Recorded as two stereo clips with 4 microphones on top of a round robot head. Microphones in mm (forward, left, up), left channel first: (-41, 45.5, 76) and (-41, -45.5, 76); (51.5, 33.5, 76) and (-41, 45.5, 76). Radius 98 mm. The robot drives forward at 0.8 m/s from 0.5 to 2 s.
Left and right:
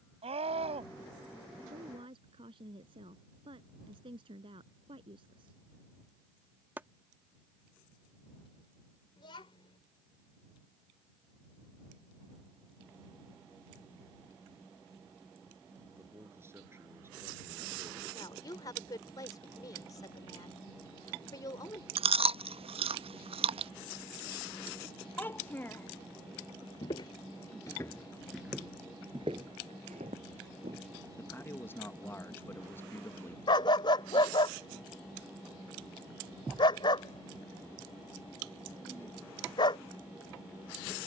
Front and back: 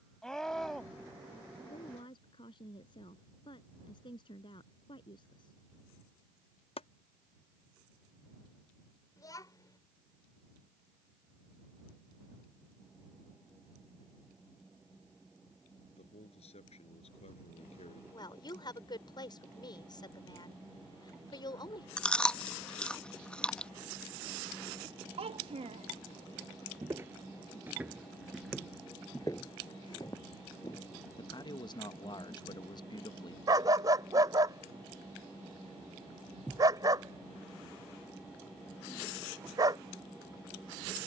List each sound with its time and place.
0.2 s a scream: 90° right; by 0.9 s 95° right
1.6 s a woman speaking: 50° right
6.8 s chopping: 15° right
9.2 s a child speaking: 45° left
16.0 s a man speaking: 20° right
18.1 s a woman speaking: 35° left
22.0 s chewing: 90° right
25.2 s a child speaking: 160° left
26.8 s footsteps: 115° left; by 31.0 s 70° right
31.2 s a man speaking: 25° left
33.5 s a dog barking: 125° left